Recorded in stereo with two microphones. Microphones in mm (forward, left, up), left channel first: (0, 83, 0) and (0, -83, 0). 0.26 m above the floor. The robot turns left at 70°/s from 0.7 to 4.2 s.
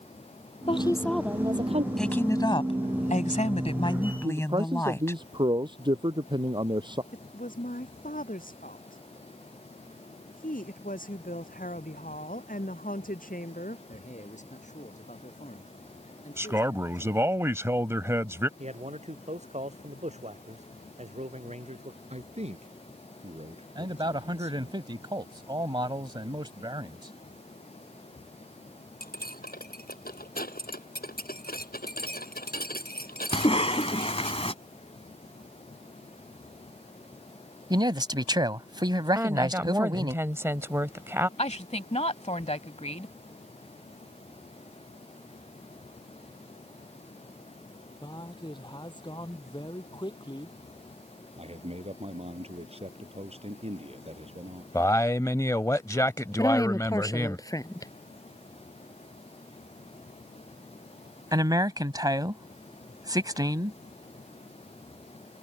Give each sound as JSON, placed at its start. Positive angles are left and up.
{"t": 0.7, "sound": "a woman speaking", "azimuth_deg": 35}
{"t": 2.0, "sound": "a woman speaking", "azimuth_deg": 175}
{"t": 4.2, "sound": "a man speaking", "side_deg": -30}
{"t": 7.1, "sound": "a woman speaking", "side_deg": 55}
{"t": 13.9, "sound": "a man speaking", "side_deg": 45}
{"t": 16.4, "sound": "a man speaking", "side_deg": -15}
{"t": 18.6, "sound": "a man speaking", "side_deg": -40}
{"t": 22.1, "sound": "a man speaking", "side_deg": -40}
{"t": 23.8, "sound": "a man speaking", "side_deg": -30}
{"t": 29.0, "sound": "cutlery clinking", "side_deg": 65}
{"t": 33.3, "sound": "a cough", "side_deg": 35}
{"t": 37.7, "sound": "a man speaking", "side_deg": -25}
{"t": 39.1, "sound": "a woman speaking", "side_deg": -15}
{"t": 41.4, "sound": "a woman speaking", "side_deg": 40}
{"t": 48.0, "sound": "a man speaking", "side_deg": 25}
{"t": 51.4, "sound": "a man speaking", "side_deg": -40}
{"t": 54.7, "sound": "a man speaking", "side_deg": 20}
{"t": 56.4, "sound": "a woman speaking", "side_deg": 20}
{"t": 61.3, "sound": "a woman speaking", "side_deg": -25}